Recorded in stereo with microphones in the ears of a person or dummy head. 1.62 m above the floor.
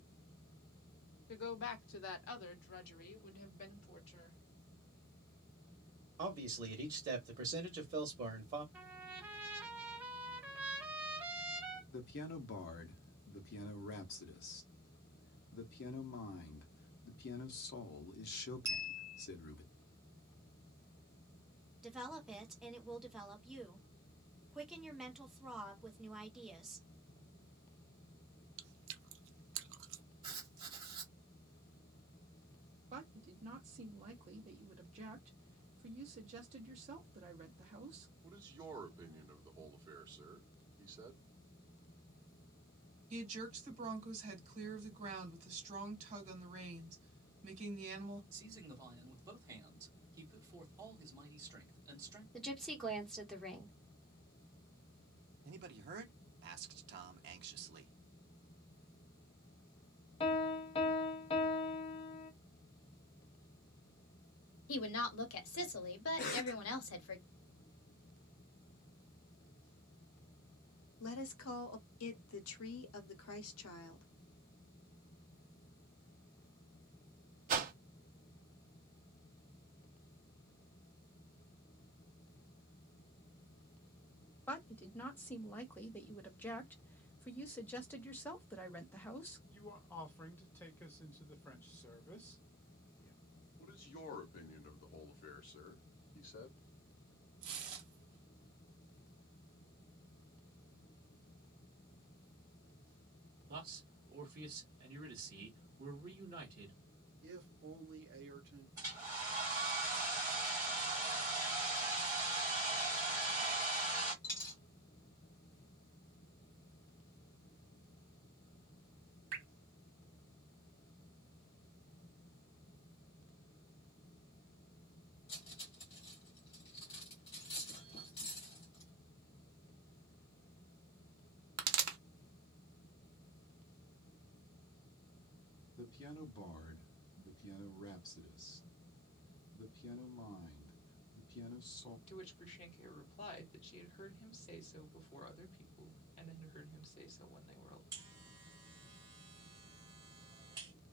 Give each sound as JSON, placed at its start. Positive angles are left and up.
{"t": 1.3, "sound": "a woman speaking", "side_deg": 55, "distance_m": 0.8}
{"t": 6.2, "sound": "a man speaking", "side_deg": -35, "distance_m": 0.7}
{"t": 8.7, "sound": "a trumpet", "side_deg": -10, "distance_m": 0.6}
{"t": 11.9, "sound": "a man speaking", "side_deg": 50, "distance_m": 0.7}
{"t": 18.6, "sound": "a clink", "side_deg": -15, "distance_m": 0.7}
{"t": 21.8, "sound": "a woman speaking", "side_deg": 0, "distance_m": 0.9}
{"t": 28.6, "sound": "chewing", "side_deg": -70, "distance_m": 0.5}
{"t": 30.2, "sound": "writing", "side_deg": -25, "distance_m": 1.6}
{"t": 32.9, "sound": "a woman speaking", "side_deg": -35, "distance_m": 0.7}
{"t": 38.2, "sound": "a man speaking", "side_deg": -20, "distance_m": 1.2}
{"t": 43.1, "sound": "a woman speaking", "side_deg": -35, "distance_m": 1.5}
{"t": 48.3, "sound": "a man speaking", "side_deg": -15, "distance_m": 1.4}
{"t": 52.3, "sound": "a woman speaking", "side_deg": 5, "distance_m": 1.1}
{"t": 55.5, "sound": "a man speaking", "side_deg": -55, "distance_m": 0.8}
{"t": 60.2, "sound": "a piano", "side_deg": 30, "distance_m": 0.5}
{"t": 64.7, "sound": "a woman speaking", "side_deg": 80, "distance_m": 0.8}
{"t": 66.2, "sound": "a cough", "side_deg": 50, "distance_m": 0.7}
{"t": 71.0, "sound": "a woman speaking", "side_deg": 85, "distance_m": 0.7}
{"t": 77.5, "sound": "a whoosh", "side_deg": -45, "distance_m": 0.6}
{"t": 84.5, "sound": "a woman speaking", "side_deg": 15, "distance_m": 0.7}
{"t": 89.5, "sound": "a man speaking", "side_deg": 15, "distance_m": 0.6}
{"t": 93.6, "sound": "a man speaking", "side_deg": 45, "distance_m": 0.8}
{"t": 97.4, "sound": "tearing paper", "side_deg": -25, "distance_m": 0.6}
{"t": 103.5, "sound": "a man speaking", "side_deg": -50, "distance_m": 1.3}
{"t": 107.2, "sound": "a man speaking", "side_deg": -55, "distance_m": 0.9}
{"t": 108.8, "sound": "a hair dryer", "side_deg": -15, "distance_m": 1.4}
{"t": 114.2, "sound": "a dropped coin", "side_deg": 20, "distance_m": 2.0}
{"t": 119.3, "sound": "dripping", "side_deg": -40, "distance_m": 1.4}
{"t": 125.3, "sound": "cutlery clinking", "side_deg": 35, "distance_m": 1.4}
{"t": 131.6, "sound": "a pop", "side_deg": -50, "distance_m": 0.6}
{"t": 135.8, "sound": "a man speaking", "side_deg": 25, "distance_m": 0.7}
{"t": 142.1, "sound": "a woman speaking", "side_deg": 35, "distance_m": 1.3}
{"t": 147.9, "sound": "a buzzer", "side_deg": -20, "distance_m": 1.9}